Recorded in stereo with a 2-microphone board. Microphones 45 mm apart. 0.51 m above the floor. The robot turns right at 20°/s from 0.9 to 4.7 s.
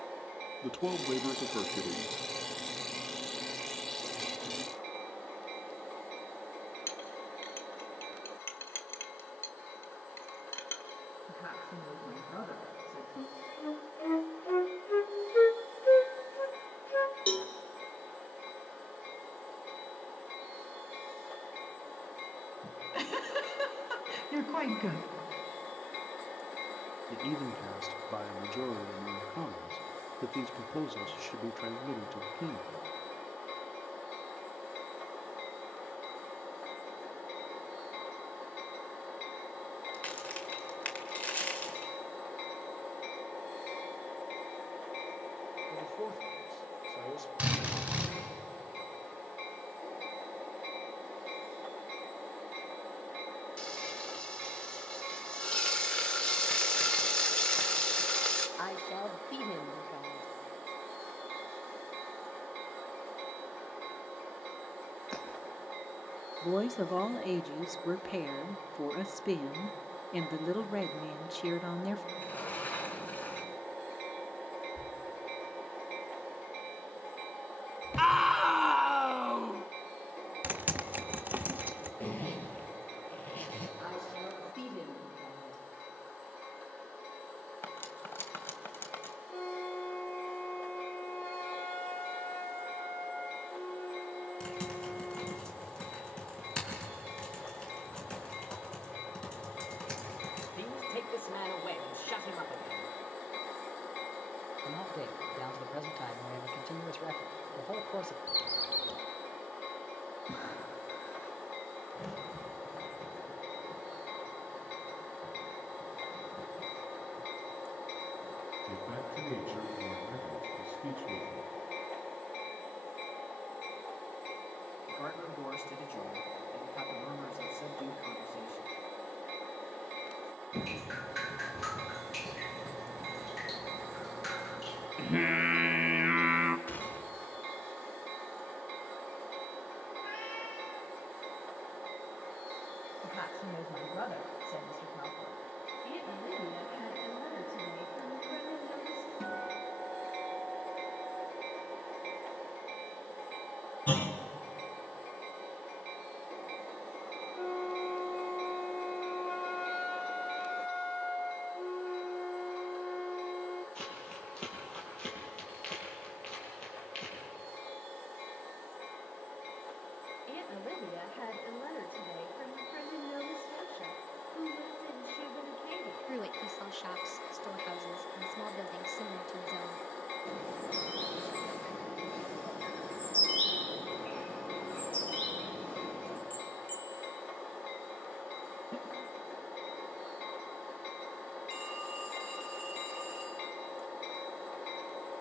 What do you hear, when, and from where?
0.6 s a man speaking: 15° right (ahead or behind), 0.7 m; by 2.3 s 20° right (ahead or behind), 0.7 m
6.9 s a clink: 65° left (ahead or behind), 1.2 m
11.3 s a woman speaking: 75° left (ahead or behind), 6 m
13.2 s a flute: 55° left (ahead or behind), 0.8 m
17.3 s a cowbell: 30° left (ahead or behind), 1.9 m
22.6 s a giggle: 5° left (ahead or behind), 1.9 m
27.1 s a man speaking: centre (ahead or behind), 0.7 m
39.9 s a crack: 35° left (ahead or behind), 2 m
45.7 s a man speaking: 5° left (ahead or behind), 1.4 m
47.4 s a drill: 25° right (ahead or behind), 4.5 m
53.6 s frying: 20° left (ahead or behind), 1.8 m
58.6 s a woman speaking: 30° left (ahead or behind), 1.0 m
65.1 s breaking glass: 10° left (ahead or behind), 4 m
66.4 s a woman speaking: centre (ahead or behind), 0.8 m
72.1 s a sliding door: 40° left (ahead or behind), 1.4 m
74.8 s a thud: 50° left (ahead or behind), 3 m
78.0 s a scream: 10° right (ahead or behind), 0.7 m
80.4 s typing on a keyboard: 40° right (ahead or behind), 0.6 m
82.0 s a zipper: 40° left (ahead or behind), 3 m
83.8 s a woman speaking: 5° right (ahead or behind), 8.5 m
87.6 s cutlery clinking: 60° left (ahead or behind), 1.6 m
89.3 s a flute: 35° left (ahead or behind), 1.5 m
94.4 s typing on a keyboard: 20° left (ahead or behind), 4.5 m
100.6 s a man speaking: 50° left (ahead or behind), 1.9 m
104.7 s a man speaking: 25° left (ahead or behind), 1.2 m
108.3 s a bird: 45° right (ahead or behind), 1.4 m
110.3 s breathing: 55° left (ahead or behind), 2 m
112.0 s a crack: 5° left (ahead or behind), 1.1 m
118.7 s a man speaking: 35° right (ahead or behind), 6 m
124.9 s a man speaking: 55° left (ahead or behind), 3.5 m
130.5 s dripping: centre (ahead or behind), 2 m
135.0 s singing: 20° right (ahead or behind), 0.9 m
136.7 s a gunshot: 45° left (ahead or behind), 0.8 m
139.9 s a cat meowing: 50° left (ahead or behind), 6.5 m
143.0 s a woman speaking: 60° left (ahead or behind), 2.5 m
145.8 s a woman speaking: 45° left (ahead or behind), 5.5 m
149.2 s a guitar: 5° left (ahead or behind), 6 m
153.9 s a clunk: 40° left (ahead or behind), 1.7 m
157.3 s a flute: 15° left (ahead or behind), 1.4 m
163.8 s crumpling: 20° left (ahead or behind), 7.5 m
170.3 s a woman speaking: 45° left (ahead or behind), 1.7 m
176.1 s a woman speaking: centre (ahead or behind), 0.8 m
180.2 s a bird: 35° left (ahead or behind), 10 m
186.3 s a bell: 45° left (ahead or behind), 0.9 m
188.7 s a snare drum: 85° left, 6 m
191.5 s a phone ringing: 10° left (ahead or behind), 7 m